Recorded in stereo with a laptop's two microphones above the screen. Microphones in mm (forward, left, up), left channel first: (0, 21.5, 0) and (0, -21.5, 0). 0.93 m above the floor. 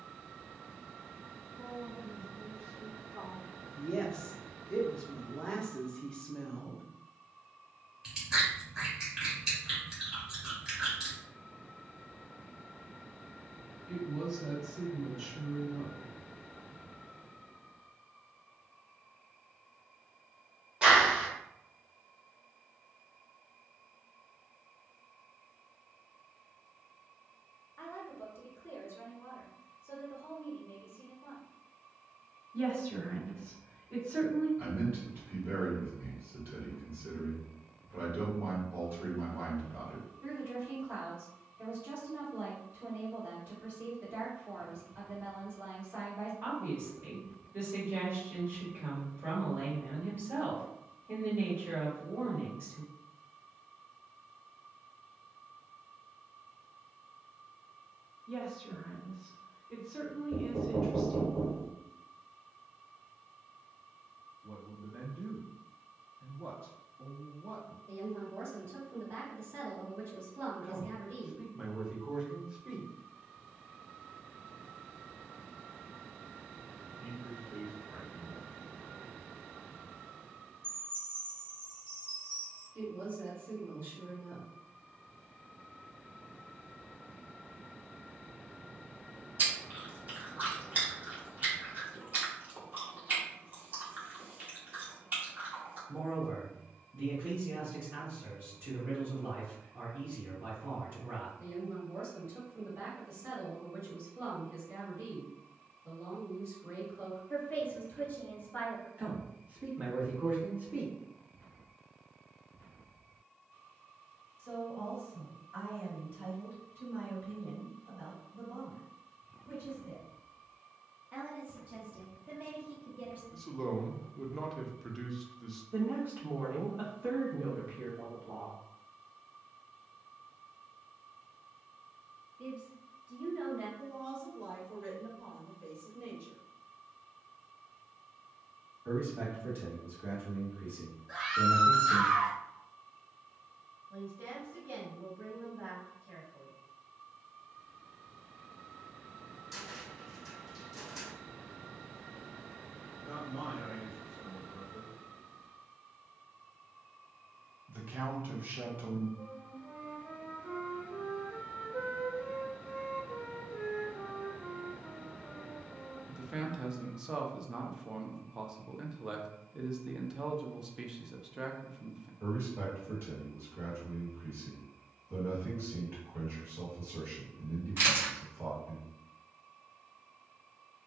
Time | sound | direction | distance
1.6 | a woman speaking | 10° right (ahead or behind) | 0.8 m
3.8 | a woman speaking | 15° left (ahead or behind) | 0.6 m
8.0 | chewing | 10° right (ahead or behind) | 1.1 m
13.9 | a woman speaking | 15° right (ahead or behind) | 1.3 m
20.8 | a clap | 25° right (ahead or behind) | 0.9 m
27.8 | a woman speaking | 60° left (ahead or behind) | 0.7 m
32.5 | a woman speaking | 80° right | 1.6 m
34.6 | a man speaking | 55° right (ahead or behind) | 1.1 m
40.2 | a woman speaking | 60° right (ahead or behind) | 1.5 m
46.4 | a woman speaking | 60° right (ahead or behind) | 1.5 m
58.3 | a woman speaking | centre (ahead or behind) | 0.7 m
60.3 | knocking | 75° right (ahead or behind) | 1.6 m
64.4 | a man speaking | 65° right (ahead or behind) | 1.8 m
67.9 | a woman speaking | 75° right (ahead or behind) | 1.6 m
70.6 | a man speaking | 20° right (ahead or behind) | 0.5 m
76.8 | a man speaking | 75° right (ahead or behind) | 1.5 m
80.6 | a chime | 65° right (ahead or behind) | 1.7 m
82.8 | a woman speaking | 55° right (ahead or behind) | 1.4 m
89.4 | chewing | 40° right (ahead or behind) | 0.7 m
95.9 | a man speaking | 55° right (ahead or behind) | 1.2 m
101.4 | a woman speaking | 70° right (ahead or behind) | 1.6 m
107.3 | a woman speaking | 40° left (ahead or behind) | 0.7 m
109.0 | a man speaking | 45° right (ahead or behind) | 1.0 m
114.4 | a woman speaking | 60° right (ahead or behind) | 1.6 m
121.1 | a woman speaking | 40° right (ahead or behind) | 1.0 m
123.3 | a man speaking | 5° left (ahead or behind) | 0.5 m
125.7 | a woman speaking | 50° right (ahead or behind) | 0.9 m
132.4 | a woman speaking | 25° right (ahead or behind) | 0.7 m
133.8 | a woman speaking | 50° right (ahead or behind) | 1.4 m
138.8 | a man speaking | 60° right (ahead or behind) | 1.7 m
141.1 | a scream | 20° right (ahead or behind) | 1.4 m
143.9 | a woman speaking | 70° right (ahead or behind) | 1.6 m
149.5 | a cupboard door | 5° right (ahead or behind) | 0.9 m
153.1 | a man speaking | 15° right (ahead or behind) | 0.9 m
157.7 | a man speaking | 50° right (ahead or behind) | 0.6 m
159.2 | a flute | 25° right (ahead or behind) | 0.7 m
166.1 | a man speaking | 15° right (ahead or behind) | 0.5 m
172.2 | a man speaking | 75° right (ahead or behind) | 1.6 m
177.8 | a camera shutter | 55° right (ahead or behind) | 0.9 m